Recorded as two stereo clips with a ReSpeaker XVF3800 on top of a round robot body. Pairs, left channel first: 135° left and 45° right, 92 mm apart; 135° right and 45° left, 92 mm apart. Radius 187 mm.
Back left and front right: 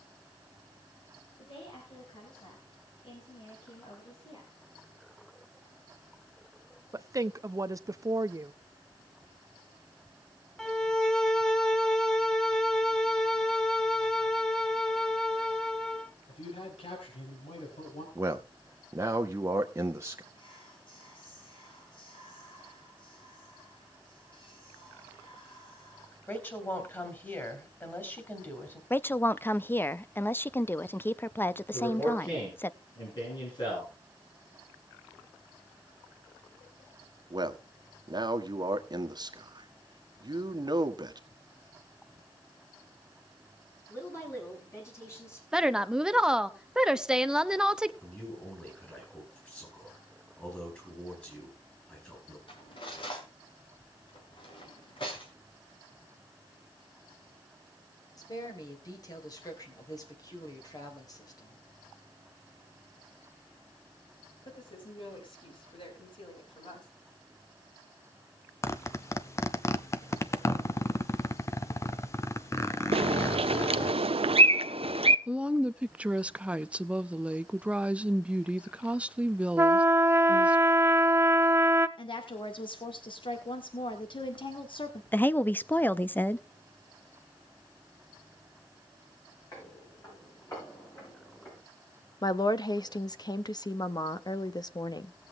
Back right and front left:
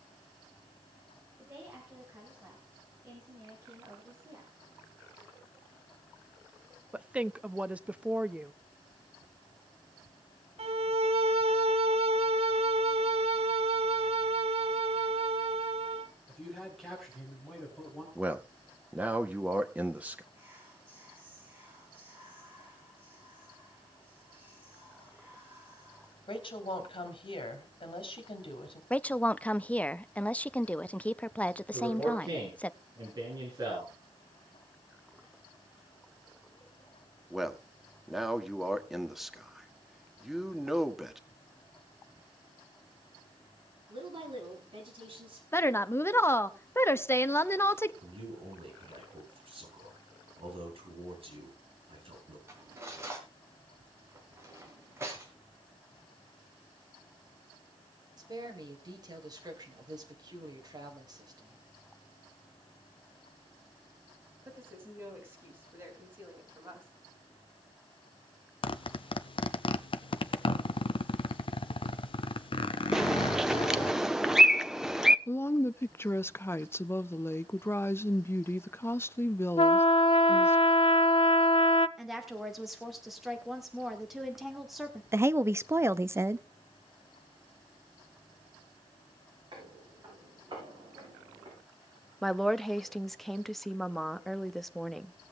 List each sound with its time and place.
1.4 s a woman speaking: 115° left, 6.5 m; by 4.5 s 105° left, 4.5 m
6.9 s a woman speaking: 25° right, 0.8 m
10.6 s a violin: 50° left, 0.6 m
16.3 s a man speaking: 135° left, 4.5 m
18.1 s a man speaking: 20° right, 1.2 m
20.3 s whispering: 110° left, 6 m
26.3 s a woman speaking: 165° right, 2.5 m
28.9 s a woman speaking: 170° left, 0.7 m
31.7 s a man speaking: 95° left, 8.5 m
37.3 s a man speaking: 45° right, 1.6 m
43.9 s a woman speaking: 75° left, 7 m
45.5 s a woman speaking: 120° right, 1.1 m
48.0 s a man speaking: 60° left, 8.5 m
52.5 s cutlery clinking: 105° left, 3.5 m
58.2 s a woman speaking: 90° left, 3.5 m
64.5 s a woman speaking: 110° left, 5.5 m
68.6 s a zipper: 165° right, 0.5 m
72.9 s a bird: 40° right, 0.7 m
75.3 s a woman speaking: 110° right, 0.7 m
79.6 s a trumpet: 110° right, 0.6 m
82.0 s a woman speaking: 130° left, 2 m
85.1 s a woman speaking: 80° left, 0.8 m
89.5 s footsteps: 85° left, 9.5 m; by 91.6 s 75° left, 8 m
92.2 s a woman speaking: 135° left, 0.9 m